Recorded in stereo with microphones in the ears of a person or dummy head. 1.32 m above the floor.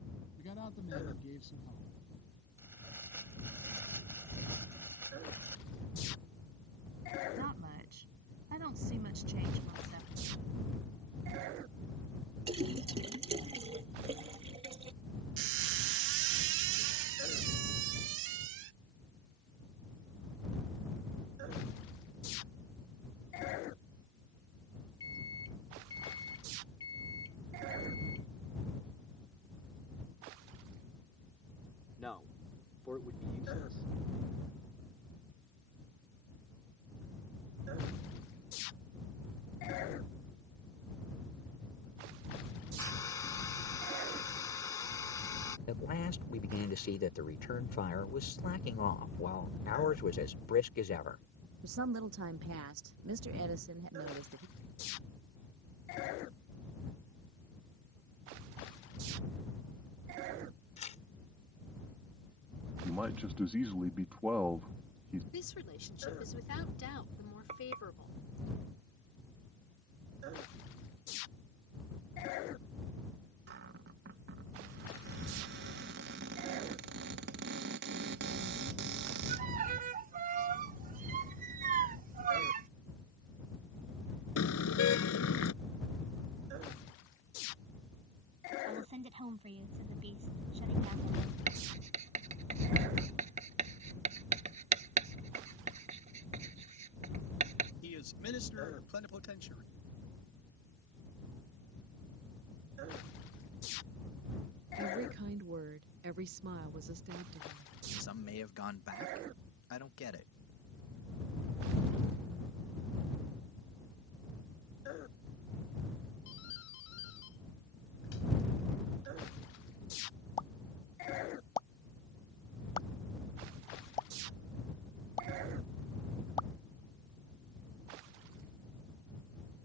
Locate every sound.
0.4 s a man speaking: 40° left (ahead or behind)
2.6 s tearing paper: 10° right (ahead or behind)
7.4 s a woman speaking: 50° right (ahead or behind)
12.5 s a splash: 30° right (ahead or behind)
15.4 s a squeak: 75° right (ahead or behind)
25.0 s a microwave: 25° left (ahead or behind)
32.0 s a man speaking: centre (ahead or behind)
42.8 s a hair dryer: 20° left (ahead or behind)
45.7 s a man speaking: 45° left (ahead or behind)
51.6 s a woman speaking: 75° right (ahead or behind)
60.8 s tearing paper: 35° left (ahead or behind)
62.8 s a man speaking: 5° right (ahead or behind)
65.3 s a woman speaking: 70° left (ahead or behind)
67.5 s frying: 40° right (ahead or behind)
73.5 s a cupboard door: 60° right (ahead or behind)
79.3 s a violin: 45° right (ahead or behind)
84.4 s a car horn: 85° left
88.7 s a woman speaking: 35° right (ahead or behind)
91.5 s writing: 35° right (ahead or behind)
97.8 s a man speaking: 80° left
104.8 s a woman speaking: 50° right (ahead or behind)
108.0 s a man speaking: 80° left
116.2 s a doorbell: 70° left (ahead or behind)
120.4 s a pop: 30° left (ahead or behind)